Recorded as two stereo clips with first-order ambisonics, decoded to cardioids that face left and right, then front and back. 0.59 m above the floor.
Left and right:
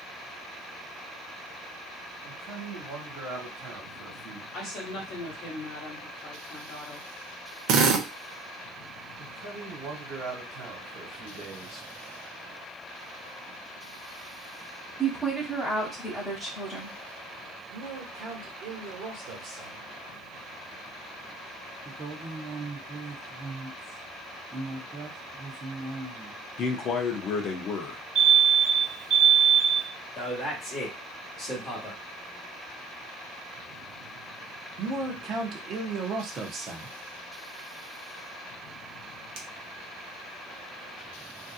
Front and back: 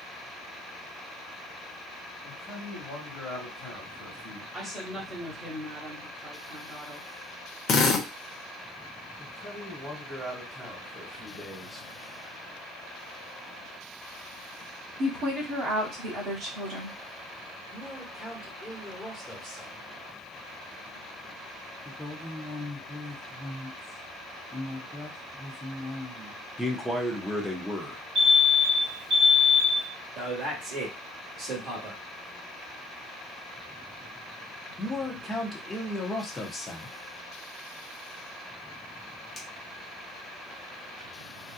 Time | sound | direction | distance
2.2 | a man speaking | 35° right | 1.7 m
4.5 | a woman speaking | 95° left | 1.4 m
7.7 | a drill | 55° right | 0.6 m
9.2 | a man speaking | 85° right | 1.8 m
15.0 | a woman speaking | 160° right | 1.4 m
17.7 | a man speaking | 80° right | 1.6 m
21.9 | a woman speaking | 85° right | 0.6 m
26.6 | a man speaking | 90° left | 0.6 m
28.1 | an alarm | 140° right | 1.0 m
30.1 | a man speaking | 145° left | 1.4 m
34.8 | a man speaking | 70° right | 0.7 m
39.4 | a finger snap | 80° right | 0.8 m